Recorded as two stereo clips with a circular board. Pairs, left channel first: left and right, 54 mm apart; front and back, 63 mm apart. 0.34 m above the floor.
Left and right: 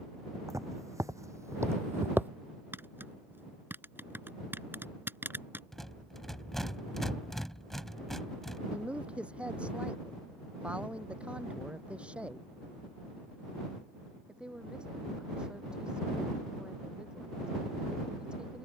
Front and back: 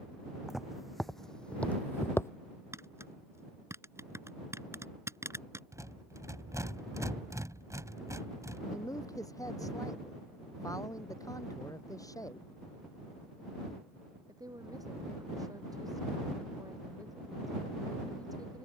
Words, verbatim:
He moved his head slightly, following the contour of his shade. If they were missing on the surface, or at the visit,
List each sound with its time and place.
0.5 s footsteps: 95° right; by 2.3 s 35° right
2.7 s tapping: 140° right
5.7 s a rattle: 170° left
8.7 s a woman speaking: 20° right
14.3 s a woman speaking: 165° right